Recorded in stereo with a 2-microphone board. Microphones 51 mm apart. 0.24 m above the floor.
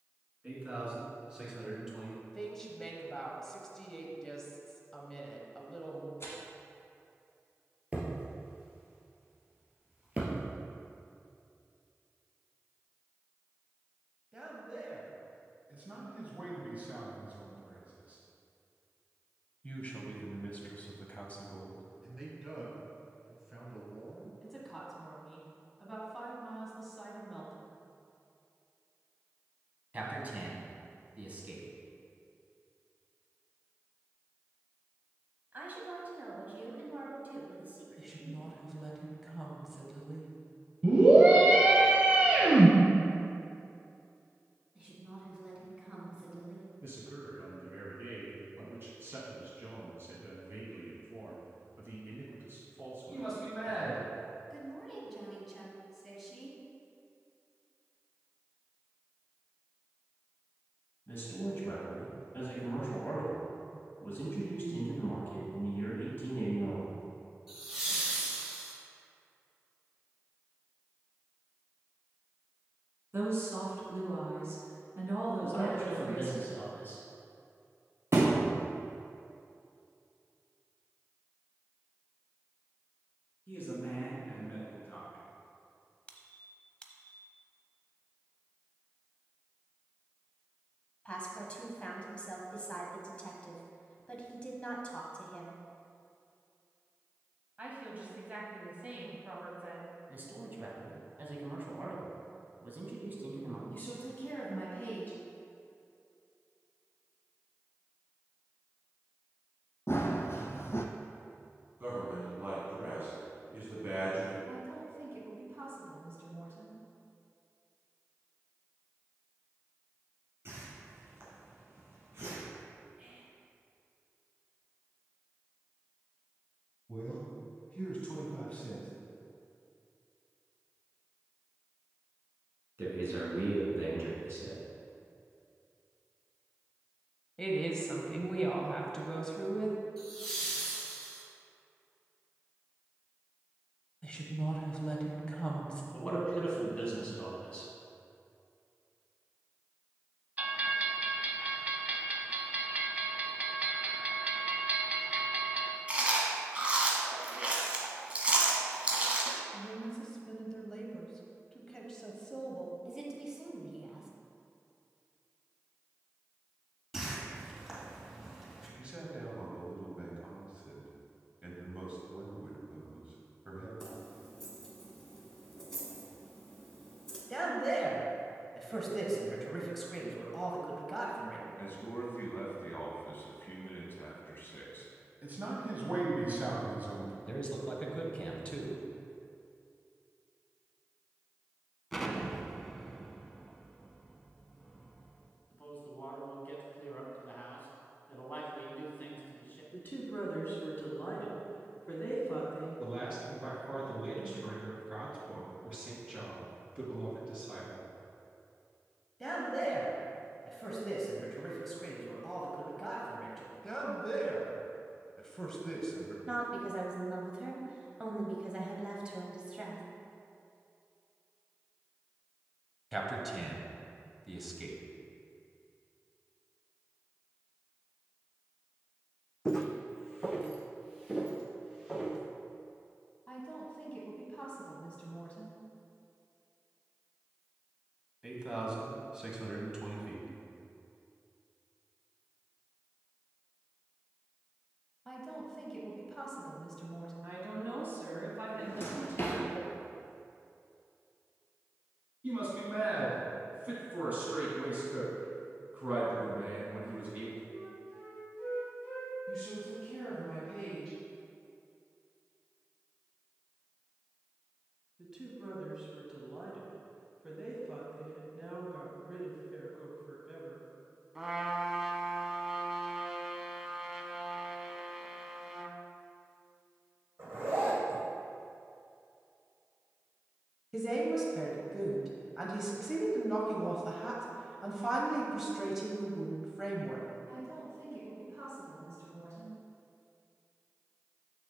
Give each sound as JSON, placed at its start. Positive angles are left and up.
{"t": 0.4, "sound": "a man speaking", "side_deg": -30, "distance_m": 2.5}
{"t": 2.2, "sound": "a woman speaking", "side_deg": 10, "distance_m": 0.9}
{"t": 6.2, "sound": "tearing paper", "side_deg": 55, "distance_m": 1.6}
{"t": 7.9, "sound": "hammering", "side_deg": -30, "distance_m": 1.7}
{"t": 14.3, "sound": "a man speaking", "side_deg": -20, "distance_m": 1.0}
{"t": 15.7, "sound": "a man speaking", "side_deg": -30, "distance_m": 1.9}
{"t": 19.6, "sound": "a man speaking", "side_deg": 30, "distance_m": 1.0}
{"t": 22.0, "sound": "a man speaking", "side_deg": -5, "distance_m": 1.9}
{"t": 24.4, "sound": "a woman speaking", "side_deg": 0, "distance_m": 1.6}
{"t": 29.9, "sound": "a man speaking", "side_deg": -30, "distance_m": 1.3}
{"t": 35.5, "sound": "a woman speaking", "side_deg": -35, "distance_m": 1.4}
{"t": 38.0, "sound": "a woman speaking", "side_deg": -5, "distance_m": 1.2}
{"t": 40.8, "sound": "a scream", "side_deg": -20, "distance_m": 1.0}
{"t": 44.8, "sound": "a woman speaking", "side_deg": -20, "distance_m": 2.5}
{"t": 46.8, "sound": "a man speaking", "side_deg": -50, "distance_m": 2.0}
{"t": 53.1, "sound": "a man speaking", "side_deg": 5, "distance_m": 1.7}
{"t": 54.5, "sound": "a woman speaking", "side_deg": 0, "distance_m": 2.0}
{"t": 61.1, "sound": "a man speaking", "side_deg": 35, "distance_m": 1.4}
{"t": 67.5, "sound": "laughter", "side_deg": -10, "distance_m": 1.4}
{"t": 73.1, "sound": "a woman speaking", "side_deg": -50, "distance_m": 2.0}
{"t": 75.4, "sound": "a man speaking", "side_deg": 40, "distance_m": 1.6}
{"t": 78.1, "sound": "a thud", "side_deg": -60, "distance_m": 1.7}
{"t": 83.5, "sound": "a man speaking", "side_deg": 40, "distance_m": 2.5}
{"t": 86.1, "sound": "a squeak", "side_deg": 20, "distance_m": 0.6}
{"t": 91.0, "sound": "a woman speaking", "side_deg": 25, "distance_m": 1.1}
{"t": 97.6, "sound": "a woman speaking", "side_deg": -30, "distance_m": 1.3}
{"t": 100.1, "sound": "a man speaking", "side_deg": -40, "distance_m": 1.4}
{"t": 103.7, "sound": "a woman speaking", "side_deg": 35, "distance_m": 2.0}
{"t": 109.9, "sound": "running footsteps", "side_deg": 55, "distance_m": 0.6}
{"t": 111.8, "sound": "a man speaking", "side_deg": -40, "distance_m": 1.7}
{"t": 114.5, "sound": "a woman speaking", "side_deg": -50, "distance_m": 1.7}
{"t": 120.5, "sound": "a whoosh", "side_deg": -55, "distance_m": 2.0}
{"t": 123.0, "sound": "whispering", "side_deg": -25, "distance_m": 1.7}
{"t": 126.9, "sound": "a man speaking", "side_deg": 25, "distance_m": 1.8}
{"t": 132.8, "sound": "a man speaking", "side_deg": -55, "distance_m": 2.0}
{"t": 137.4, "sound": "a woman speaking", "side_deg": 15, "distance_m": 1.0}
{"t": 140.0, "sound": "laughter", "side_deg": 10, "distance_m": 2.5}
{"t": 144.0, "sound": "a woman speaking", "side_deg": 20, "distance_m": 1.0}
{"t": 145.9, "sound": "a man speaking", "side_deg": 20, "distance_m": 1.6}
{"t": 150.4, "sound": "a bell", "side_deg": -30, "distance_m": 0.6}
{"t": 155.9, "sound": "chewing", "side_deg": -25, "distance_m": 1.0}
{"t": 159.5, "sound": "a woman speaking", "side_deg": 10, "distance_m": 1.1}
{"t": 162.8, "sound": "a woman speaking", "side_deg": -10, "distance_m": 0.9}
{"t": 166.9, "sound": "a whoosh", "side_deg": -5, "distance_m": 2.5}
{"t": 168.8, "sound": "a man speaking", "side_deg": -20, "distance_m": 1.3}
{"t": 173.8, "sound": "keys jangling", "side_deg": 10, "distance_m": 1.5}
{"t": 177.3, "sound": "a man speaking", "side_deg": 5, "distance_m": 1.2}
{"t": 181.6, "sound": "a man speaking", "side_deg": 40, "distance_m": 1.3}
{"t": 185.2, "sound": "a man speaking", "side_deg": -35, "distance_m": 1.4}
{"t": 187.3, "sound": "a man speaking", "side_deg": 20, "distance_m": 1.0}
{"t": 191.9, "sound": "an explosion", "side_deg": 5, "distance_m": 0.7}
{"t": 195.5, "sound": "a man speaking", "side_deg": 35, "distance_m": 1.4}
{"t": 199.7, "sound": "a woman speaking", "side_deg": 40, "distance_m": 1.3}
{"t": 202.8, "sound": "a man speaking", "side_deg": -20, "distance_m": 2.0}
{"t": 209.2, "sound": "a man speaking", "side_deg": 5, "distance_m": 1.1}
{"t": 213.6, "sound": "a man speaking", "side_deg": 10, "distance_m": 1.1}
{"t": 216.3, "sound": "a woman speaking", "side_deg": -20, "distance_m": 1.1}
{"t": 222.9, "sound": "a man speaking", "side_deg": 0, "distance_m": 1.0}
{"t": 229.4, "sound": "footsteps", "side_deg": 10, "distance_m": 0.6}
{"t": 233.3, "sound": "a woman speaking", "side_deg": 25, "distance_m": 1.5}
{"t": 238.2, "sound": "a man speaking", "side_deg": -15, "distance_m": 1.4}
{"t": 245.1, "sound": "a woman speaking", "side_deg": 5, "distance_m": 1.2}
{"t": 247.2, "sound": "a woman speaking", "side_deg": -45, "distance_m": 1.5}
{"t": 248.6, "sound": "a drawer", "side_deg": 40, "distance_m": 1.4}
{"t": 252.2, "sound": "a man speaking", "side_deg": -30, "distance_m": 2.5}
{"t": 257.5, "sound": "a flute", "side_deg": 25, "distance_m": 2.5}
{"t": 259.3, "sound": "a woman speaking", "side_deg": 5, "distance_m": 1.8}
{"t": 265.0, "sound": "a woman speaking", "side_deg": -10, "distance_m": 1.1}
{"t": 271.1, "sound": "a trumpet", "side_deg": -10, "distance_m": 0.5}
{"t": 277.2, "sound": "a zipper", "side_deg": -50, "distance_m": 2.5}
{"t": 280.7, "sound": "a woman speaking", "side_deg": -5, "distance_m": 0.9}
{"t": 287.3, "sound": "a woman speaking", "side_deg": -65, "distance_m": 2.5}